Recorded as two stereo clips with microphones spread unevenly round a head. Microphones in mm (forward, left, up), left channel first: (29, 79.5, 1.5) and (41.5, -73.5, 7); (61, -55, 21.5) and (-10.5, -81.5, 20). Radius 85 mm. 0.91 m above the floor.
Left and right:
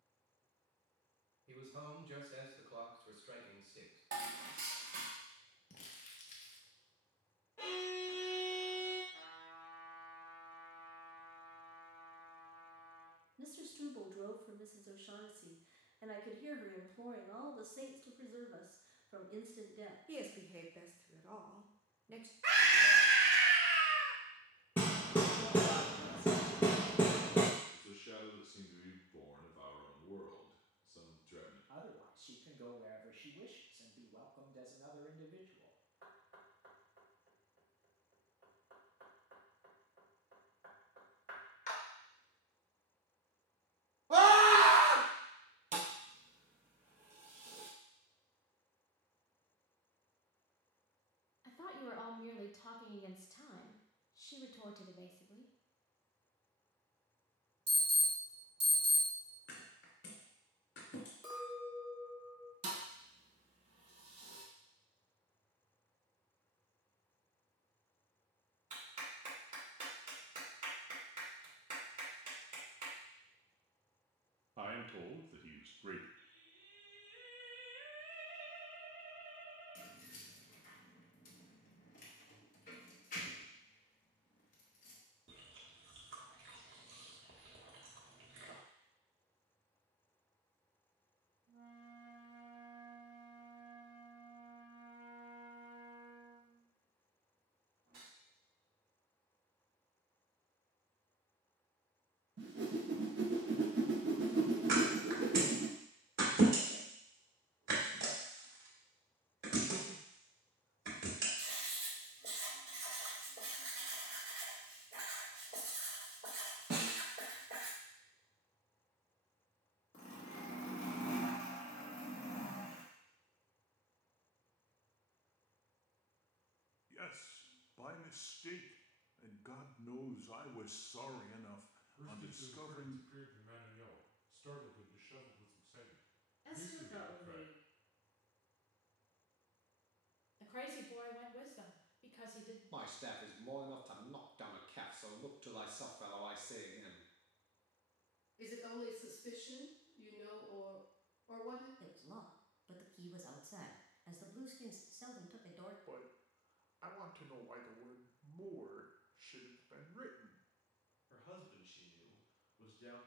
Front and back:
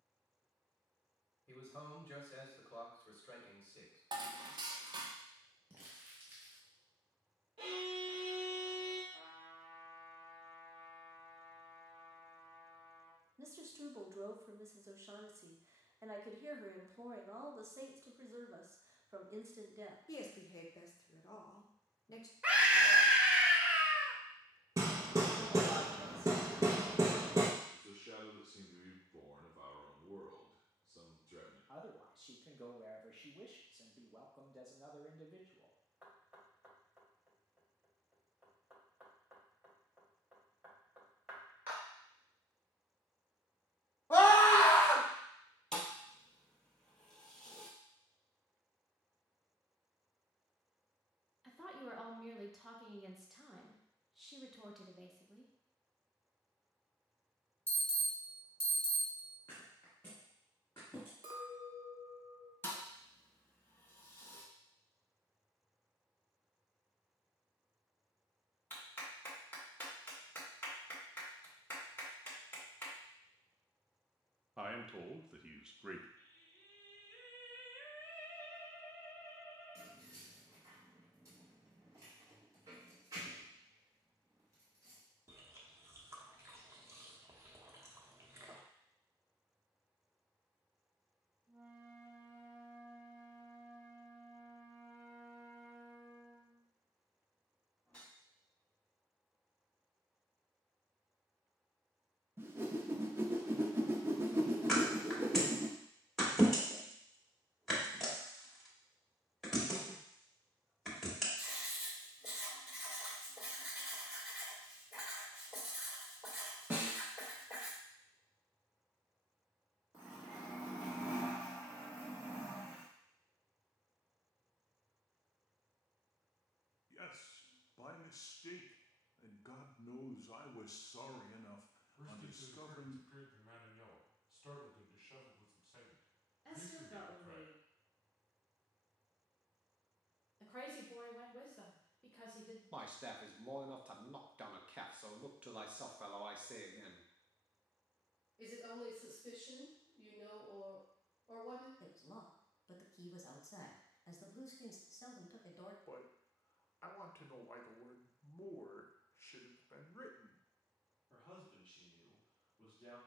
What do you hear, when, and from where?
1.5 s a man speaking: 50° right, 2.5 m
4.1 s dishes clattering: 130° right, 0.7 m
5.7 s crumpling: 135° left, 0.7 m
7.6 s a violin: 170° left, 0.9 m
9.1 s a trumpet: 105° left, 1.5 m
13.4 s a woman speaking: 110° right, 1.0 m
20.1 s a woman speaking: 5° right, 0.7 m
22.4 s a scream: 85° right, 1.0 m
24.8 s hammering: 170° left, 0.7 m
27.7 s a man speaking: 155° left, 1.9 m
31.7 s a man speaking: 70° right, 0.9 m
36.0 s knocking: 85° right, 2 m
41.7 s a clap: 135° left, 1.1 m
44.1 s a scream: 40° right, 1.6 m
45.7 s a thud: 55° right, 1.8 m
51.4 s a woman speaking: 120° left, 0.7 m
57.7 s an alarm: 45° right, 2.5 m
59.5 s a thud: 95° left, 1.7 m
61.2 s a clink: 155° right, 0.8 m
62.6 s a thud: 40° right, 1.9 m
68.7 s a clap: 45° right, 2 m
74.6 s a man speaking: 85° right, 0.6 m
76.2 s singing: 45° right, 1.4 m
79.8 s keys jangling: 140° left, 0.8 m
85.3 s chewing: 105° right, 1.0 m
91.5 s a flute: 85° right, 2 m
97.8 s a whoosh: 55° right, 2 m
102.4 s a whoosh: 100° right, 0.7 m
104.7 s a thud: 65° right, 2.5 m
111.4 s writing: 75° right, 2.5 m
116.7 s a snare drum: 90° right, 2.5 m
119.9 s a zipper: 130° left, 1.5 m
126.9 s a man speaking: 30° left, 0.5 m
132.0 s a man speaking: 75° right, 2.5 m
136.4 s a woman speaking: 105° left, 1.0 m
140.4 s a woman speaking: 90° left, 1.0 m
142.7 s a man speaking: 110° right, 0.8 m
148.4 s a woman speaking: 115° left, 1.9 m
151.8 s a woman speaking: 10° right, 1.1 m
155.9 s a man speaking: 30° right, 0.9 m
161.1 s a man speaking: 105° left, 1.7 m